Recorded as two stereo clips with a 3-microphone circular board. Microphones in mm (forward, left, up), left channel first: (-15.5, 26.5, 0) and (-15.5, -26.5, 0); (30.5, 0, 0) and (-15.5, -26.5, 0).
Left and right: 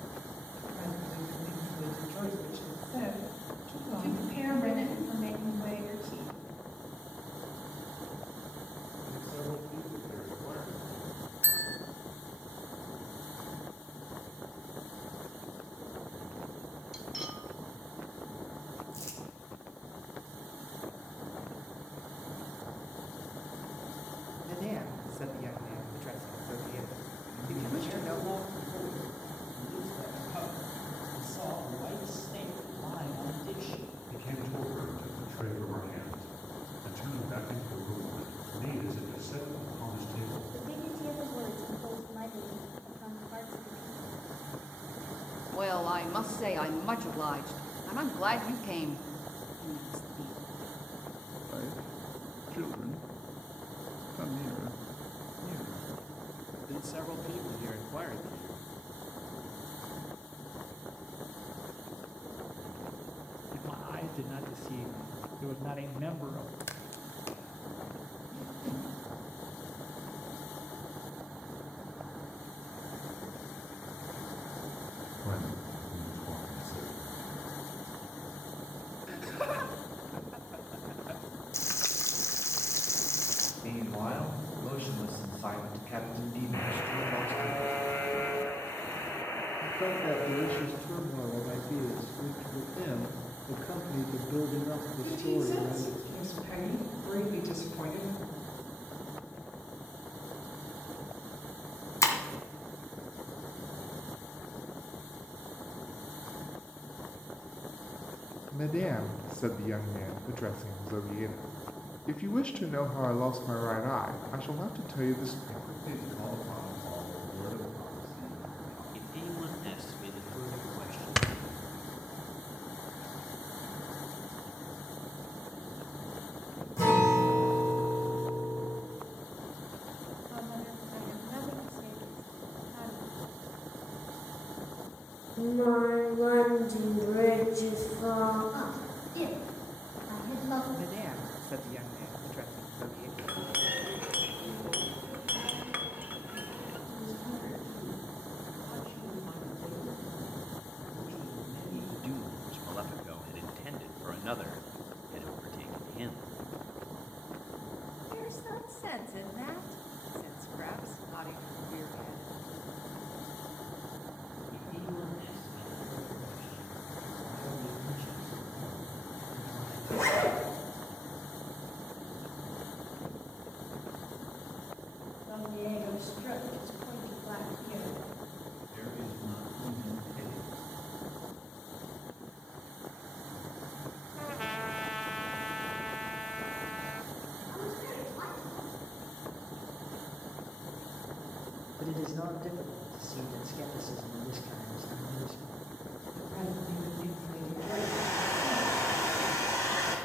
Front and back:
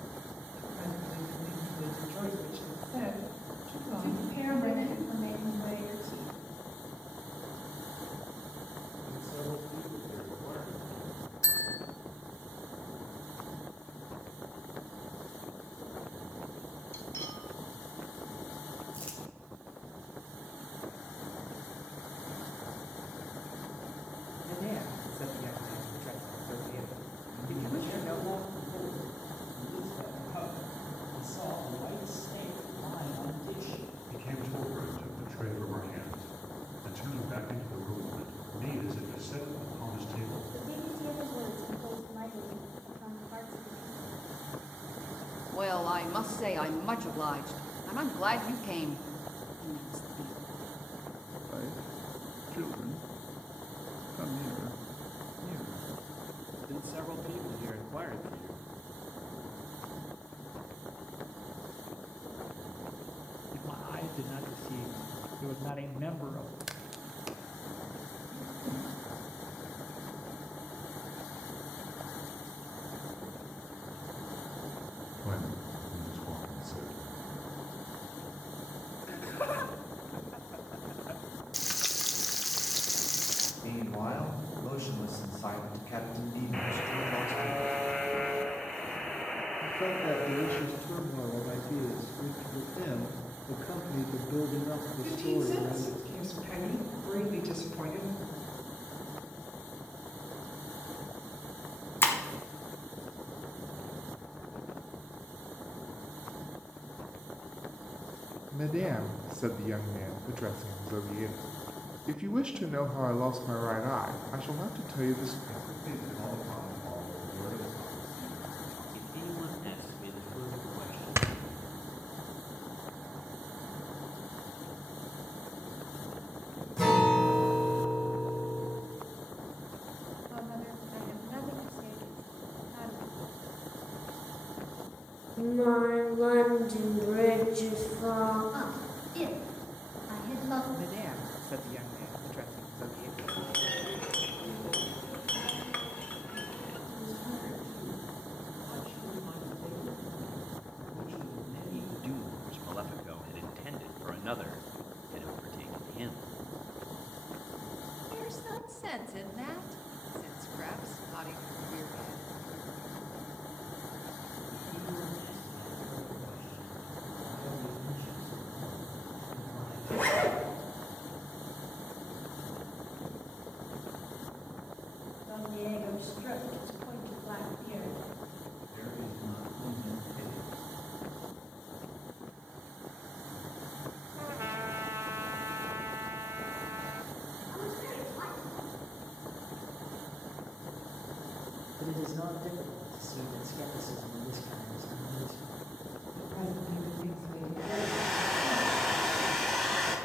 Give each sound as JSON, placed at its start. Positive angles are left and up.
{"t": 0.5, "sound": "a woman speaking", "azimuth_deg": 140, "distance_m": 3.5}
{"t": 4.0, "sound": "a woman speaking", "azimuth_deg": 20, "distance_m": 4.5}
{"t": 9.1, "sound": "a man speaking", "azimuth_deg": 40, "distance_m": 1.9}
{"t": 11.4, "sound": "a bell", "azimuth_deg": 40, "distance_m": 1.0}
{"t": 16.9, "sound": "cutlery clinking", "azimuth_deg": -5, "distance_m": 1.5}
{"t": 18.9, "sound": "crumpling", "azimuth_deg": 85, "distance_m": 2.5}
{"t": 24.4, "sound": "a man speaking", "azimuth_deg": 0, "distance_m": 1.2}
{"t": 27.3, "sound": "a man speaking", "azimuth_deg": 15, "distance_m": 4.0}
{"t": 34.1, "sound": "a man speaking", "azimuth_deg": 115, "distance_m": 4.5}
{"t": 40.5, "sound": "a woman speaking", "azimuth_deg": 175, "distance_m": 1.8}
{"t": 45.5, "sound": "a woman speaking", "azimuth_deg": 60, "distance_m": 0.9}
{"t": 51.5, "sound": "a man speaking", "azimuth_deg": -145, "distance_m": 0.6}
{"t": 56.7, "sound": "a man speaking", "azimuth_deg": 170, "distance_m": 0.9}
{"t": 63.5, "sound": "a man speaking", "azimuth_deg": -15, "distance_m": 0.7}
{"t": 66.6, "sound": "a crack", "azimuth_deg": 125, "distance_m": 0.7}
{"t": 68.3, "sound": "a whoosh", "azimuth_deg": 180, "distance_m": 0.8}
{"t": 75.2, "sound": "a man speaking", "azimuth_deg": 125, "distance_m": 2.0}
{"t": 79.1, "sound": "laughter", "azimuth_deg": 10, "distance_m": 0.9}
{"t": 81.5, "sound": "frying", "azimuth_deg": 120, "distance_m": 0.6}
{"t": 83.6, "sound": "a man speaking", "azimuth_deg": 35, "distance_m": 3.0}
{"t": 86.5, "sound": "a buzzer", "azimuth_deg": 110, "distance_m": 2.5}
{"t": 89.6, "sound": "a man speaking", "azimuth_deg": 45, "distance_m": 1.0}
{"t": 95.0, "sound": "a woman speaking", "azimuth_deg": 105, "distance_m": 5.5}
{"t": 102.0, "sound": "breaking glass", "azimuth_deg": 75, "distance_m": 1.4}
{"t": 108.5, "sound": "a man speaking", "azimuth_deg": 145, "distance_m": 0.7}
{"t": 115.5, "sound": "a man speaking", "azimuth_deg": 100, "distance_m": 4.5}
{"t": 118.9, "sound": "a man speaking", "azimuth_deg": 5, "distance_m": 1.0}
{"t": 121.2, "sound": "snoring", "azimuth_deg": 175, "distance_m": 0.8}
{"t": 126.8, "sound": "a guitar", "azimuth_deg": 110, "distance_m": 7.0}
{"t": 130.3, "sound": "a woman speaking", "azimuth_deg": -115, "distance_m": 1.6}
{"t": 135.4, "sound": "singing", "azimuth_deg": 110, "distance_m": 2.0}
{"t": 138.5, "sound": "a woman speaking", "azimuth_deg": 110, "distance_m": 3.0}
{"t": 140.7, "sound": "a man speaking", "azimuth_deg": -115, "distance_m": 0.8}
{"t": 143.2, "sound": "a clink", "azimuth_deg": -30, "distance_m": 0.9}
{"t": 146.9, "sound": "a woman speaking", "azimuth_deg": 105, "distance_m": 5.5}
{"t": 151.9, "sound": "a man speaking", "azimuth_deg": -120, "distance_m": 0.7}
{"t": 158.1, "sound": "a woman speaking", "azimuth_deg": 120, "distance_m": 1.1}
{"t": 164.5, "sound": "a man speaking", "azimuth_deg": 50, "distance_m": 7.0}
{"t": 169.8, "sound": "a zipper", "azimuth_deg": 80, "distance_m": 2.5}
{"t": 175.3, "sound": "a woman speaking", "azimuth_deg": 75, "distance_m": 4.0}
{"t": 178.7, "sound": "a man speaking", "azimuth_deg": 25, "distance_m": 5.5}
{"t": 184.2, "sound": "a trumpet", "azimuth_deg": 180, "distance_m": 0.7}
{"t": 187.5, "sound": "a woman speaking", "azimuth_deg": 85, "distance_m": 5.0}
{"t": 191.8, "sound": "a man speaking", "azimuth_deg": -160, "distance_m": 1.4}
{"t": 196.1, "sound": "a woman speaking", "azimuth_deg": 25, "distance_m": 5.5}
{"t": 197.6, "sound": "a hair dryer", "azimuth_deg": 110, "distance_m": 3.0}